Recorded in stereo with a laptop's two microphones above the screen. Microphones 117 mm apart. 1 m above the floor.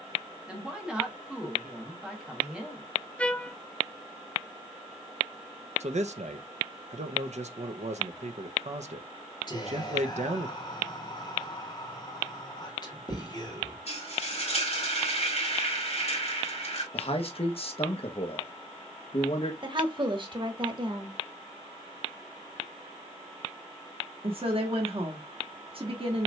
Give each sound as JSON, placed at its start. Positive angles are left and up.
{"t": 0.5, "sound": "a woman speaking", "side_deg": -10, "distance_m": 1.2}
{"t": 3.2, "sound": "a trumpet", "side_deg": 10, "distance_m": 0.6}
{"t": 5.8, "sound": "a man speaking", "side_deg": -70, "distance_m": 0.7}
{"t": 9.5, "sound": "whispering", "side_deg": 35, "distance_m": 1.6}
{"t": 13.9, "sound": "frying", "side_deg": 60, "distance_m": 1.9}
{"t": 16.9, "sound": "a man speaking", "side_deg": 50, "distance_m": 0.9}
{"t": 19.6, "sound": "a woman speaking", "side_deg": -40, "distance_m": 1.3}
{"t": 24.2, "sound": "a woman speaking", "side_deg": -50, "distance_m": 1.2}